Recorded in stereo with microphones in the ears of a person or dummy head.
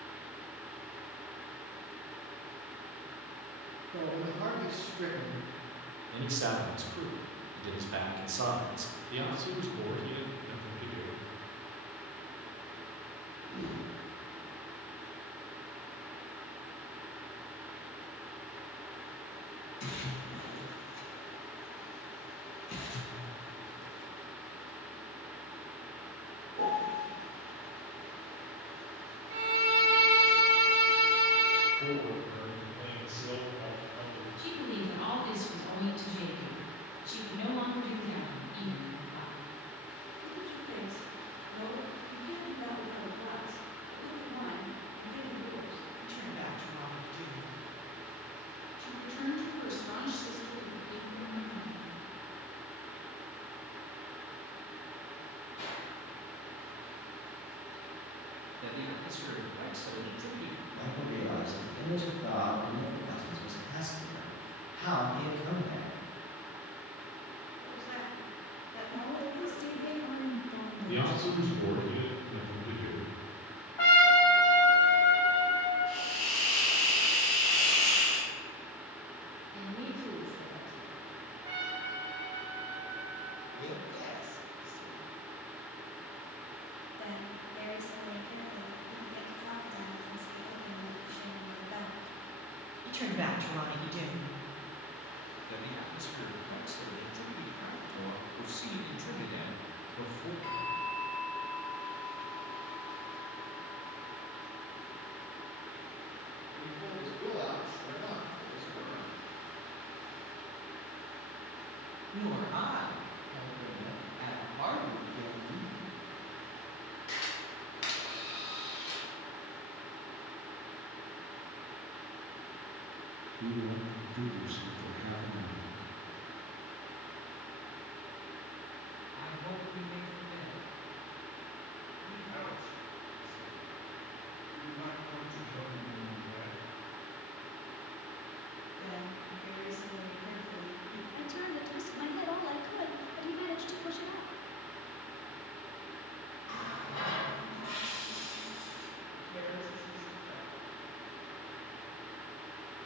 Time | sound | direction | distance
3.9 | a man speaking | 60° right (ahead or behind) | 0.5 m
6.1 | a man speaking | 70° right (ahead or behind) | 0.6 m
9.1 | a man speaking | 45° right (ahead or behind) | 0.7 m
13.4 | a whoosh | 50° left (ahead or behind) | 1.9 m
19.8 | a splash | 60° left (ahead or behind) | 0.6 m
26.6 | a piano | 65° right (ahead or behind) | 1.0 m
29.3 | a violin | 20° right (ahead or behind) | 0.6 m
31.8 | a man speaking | 5° left (ahead or behind) | 1.1 m
34.4 | a woman speaking | 40° left (ahead or behind) | 2.0 m
40.2 | a woman speaking | 75° left (ahead or behind) | 1.2 m
46.0 | a man speaking | 35° left (ahead or behind) | 1.5 m
48.8 | a woman speaking | 75° left (ahead or behind) | 1.7 m
55.6 | a gunshot | 40° left (ahead or behind) | 1.3 m
58.6 | a man speaking | 80° right | 0.6 m
60.7 | a man speaking | 80° left | 1.8 m
67.6 | a woman speaking | 20° left (ahead or behind) | 1.7 m
68.9 | a woman speaking | 45° left (ahead or behind) | 0.5 m
70.9 | a man speaking | 70° left (ahead or behind) | 1.1 m
73.8 | a trumpet | 15° left (ahead or behind) | 0.6 m
75.9 | a hiss | 75° left (ahead or behind) | 1.4 m
79.5 | a woman speaking | 5° right (ahead or behind) | 0.9 m
81.5 | a trumpet | 25° right (ahead or behind) | 0.7 m
83.5 | a man speaking | 60° left (ahead or behind) | 0.8 m
87.0 | a woman speaking | 50° left (ahead or behind) | 1.0 m
92.8 | a man speaking | 15° right (ahead or behind) | 0.9 m
95.5 | a man speaking | 75° left (ahead or behind) | 0.7 m
100.4 | a bell | 10° left (ahead or behind) | 1.6 m
106.5 | a man speaking | 20° left (ahead or behind) | 1.7 m
112.1 | a woman speaking | 45° right (ahead or behind) | 0.6 m
117.1 | a camera shutter | 60° left (ahead or behind) | 1.2 m
123.4 | a man speaking | 65° right (ahead or behind) | 0.5 m
129.1 | a man speaking | 75° left (ahead or behind) | 1.8 m
132.1 | a man speaking | 30° left (ahead or behind) | 1.2 m
138.8 | a woman speaking | 55° left (ahead or behind) | 1.1 m
141.1 | a woman speaking | 75° left (ahead or behind) | 0.6 m
146.5 | a running tap | 70° left (ahead or behind) | 1.5 m
149.1 | a woman speaking | 10° left (ahead or behind) | 1.4 m